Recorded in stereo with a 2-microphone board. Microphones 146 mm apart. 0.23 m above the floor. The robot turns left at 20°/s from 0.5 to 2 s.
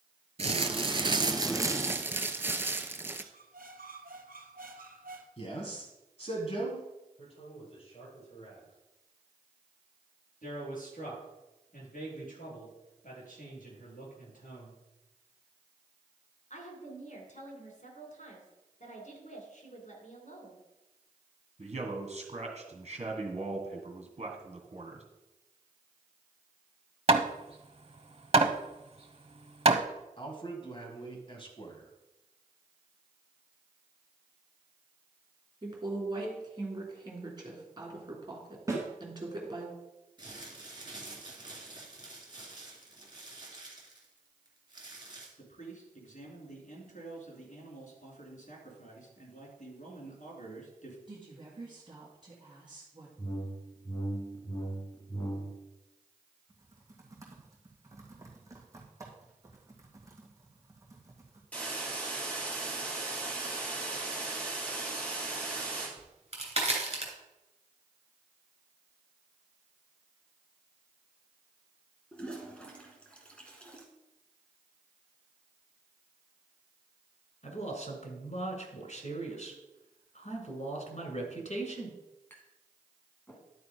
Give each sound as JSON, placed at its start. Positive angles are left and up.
{"t": 0.4, "sound": "crumpling", "azimuth_deg": -135, "distance_m": 0.8}
{"t": 3.3, "sound": "a squeak", "side_deg": -90, "distance_m": 1.1}
{"t": 5.4, "sound": "a man speaking", "side_deg": 45, "distance_m": 1.6}
{"t": 7.2, "sound": "a man speaking", "side_deg": 40, "distance_m": 5.5}
{"t": 10.4, "sound": "a man speaking", "side_deg": 65, "distance_m": 5.0}
{"t": 16.5, "sound": "a woman speaking", "side_deg": 60, "distance_m": 2.5}
{"t": 21.6, "sound": "a man speaking", "side_deg": -50, "distance_m": 2.0}
{"t": 27.1, "sound": "hammering", "side_deg": -40, "distance_m": 0.7}
{"t": 30.2, "sound": "a man speaking", "side_deg": 35, "distance_m": 1.8}
{"t": 35.6, "sound": "a woman speaking", "side_deg": -30, "distance_m": 3.0}
{"t": 38.7, "sound": "a snare drum", "side_deg": -20, "distance_m": 2.5}
{"t": 40.2, "sound": "crumpling", "side_deg": -30, "distance_m": 2.5}
{"t": 45.4, "sound": "a man speaking", "side_deg": 65, "distance_m": 3.0}
{"t": 51.1, "sound": "a woman speaking", "side_deg": -35, "distance_m": 1.9}
{"t": 53.2, "sound": "a whoosh", "side_deg": 25, "distance_m": 0.9}
{"t": 56.5, "sound": "typing on a keyboard", "side_deg": -20, "distance_m": 2.5}
{"t": 61.5, "sound": "a hiss", "side_deg": 10, "distance_m": 3.0}
{"t": 66.0, "sound": "a crack", "side_deg": -40, "distance_m": 3.0}
{"t": 72.1, "sound": "a toilet flushing", "side_deg": 10, "distance_m": 1.7}
{"t": 77.4, "sound": "a man speaking", "side_deg": 55, "distance_m": 2.0}
{"t": 82.3, "sound": "tapping", "side_deg": 15, "distance_m": 2.0}